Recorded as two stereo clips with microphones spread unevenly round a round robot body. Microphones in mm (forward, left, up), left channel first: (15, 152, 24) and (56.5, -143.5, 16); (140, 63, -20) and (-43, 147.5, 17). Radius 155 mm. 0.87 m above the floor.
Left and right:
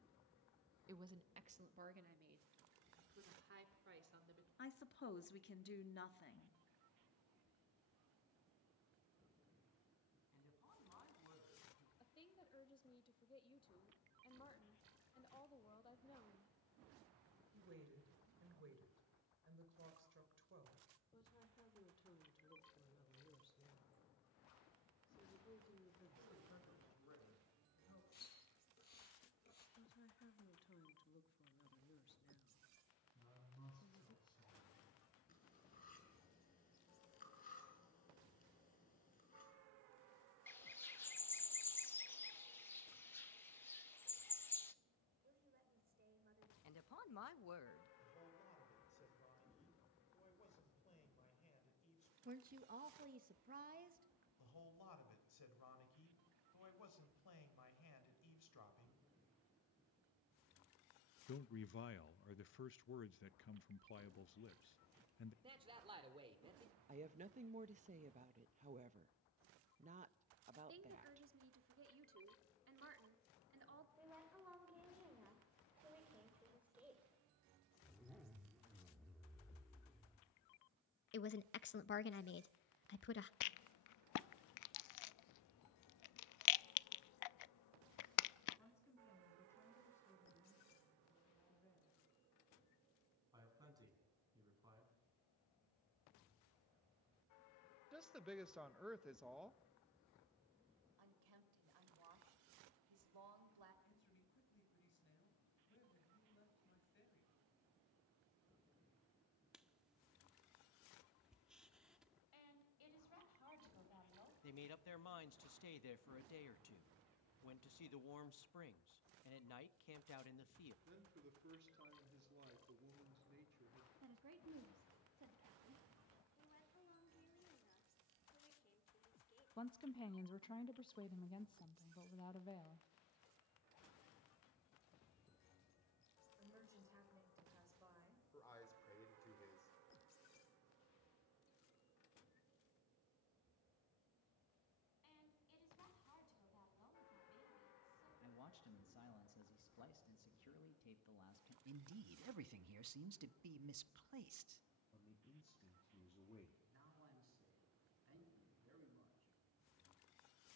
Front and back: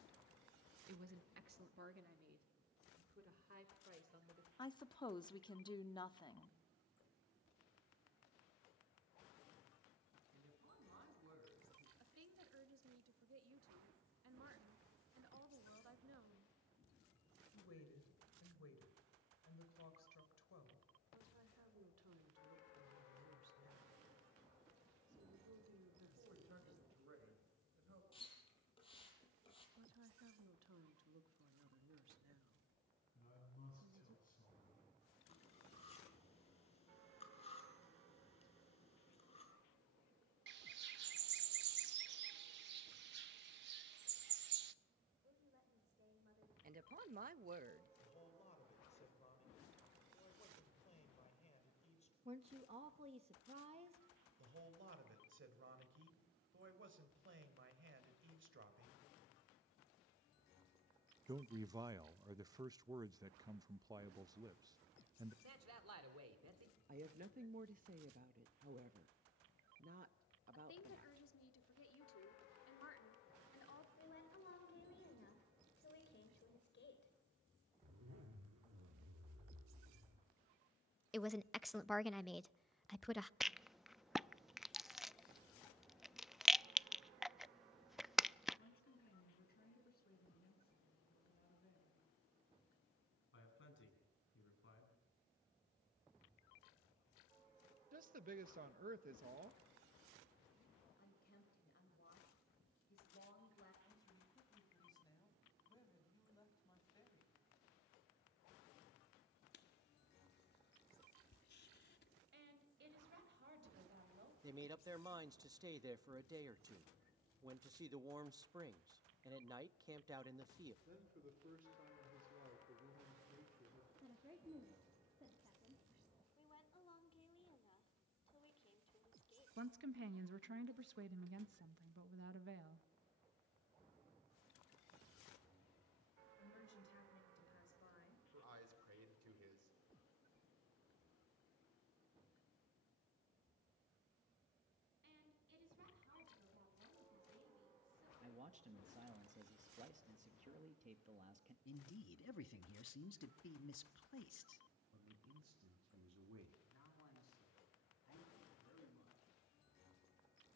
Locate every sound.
0.9 s a woman speaking: 155° right, 0.8 m; by 4.5 s 140° right, 3.5 m
4.6 s a woman speaking: 40° left, 1.4 m
10.3 s a woman speaking: 135° left, 7.5 m
12.0 s a woman speaking: 170° left, 1.6 m
17.5 s a woman speaking: 30° right, 4 m
21.1 s a woman speaking: 175° left, 2.5 m
26.0 s a man speaking: 145° left, 5.5 m
28.1 s a splash: 40° left, 10 m
29.8 s a woman speaking: 155° left, 1.4 m
33.1 s a man speaking: 25° left, 9.5 m
35.3 s cutlery clinking: 35° left, 6.5 m
40.5 s a bird: straight behind, 0.5 m
45.2 s a woman speaking: 145° right, 3.5 m
46.6 s a woman speaking: 105° left, 0.6 m
48.0 s a man speaking: 30° left, 4.5 m
52.2 s a woman speaking: 135° right, 1.1 m
54.4 s a man speaking: 130° left, 4.5 m
61.3 s a man speaking: 75° left, 0.5 m
65.4 s a man speaking: 155° right, 2.5 m
66.9 s a woman speaking: 145° right, 0.6 m
70.5 s a woman speaking: 35° right, 2 m
74.0 s a woman speaking: 5° left, 3.5 m
77.8 s a zipper: 170° right, 2.5 m
81.1 s a woman speaking: 55° left, 0.6 m
83.4 s a rattle: 65° left, 0.5 m
88.6 s a woman speaking: 15° left, 9.5 m
93.3 s a man speaking: 5° right, 9 m
97.9 s a woman speaking: 165° right, 0.8 m
101.0 s a woman speaking: 85° right, 4 m
103.8 s a man speaking: 45° left, 7 m
109.5 s writing: 5° left, 1.6 m
112.3 s a woman speaking: 120° left, 5.5 m
114.4 s a man speaking: 80° left, 1.1 m
120.8 s a man speaking: 140° right, 2.5 m
124.0 s a woman speaking: 125° right, 1.6 m
126.4 s a woman speaking: 35° left, 3 m
129.6 s a woman speaking: 170° left, 0.9 m
136.4 s a woman speaking: straight ahead, 4 m
138.3 s a man speaking: straight behind, 3.5 m
145.0 s a woman speaking: 125° left, 8.5 m
148.2 s a man speaking: 100° left, 1.5 m
151.7 s a man speaking: 55° right, 1.1 m
154.9 s a man speaking: 170° left, 1.9 m
156.7 s a man speaking: 35° right, 8 m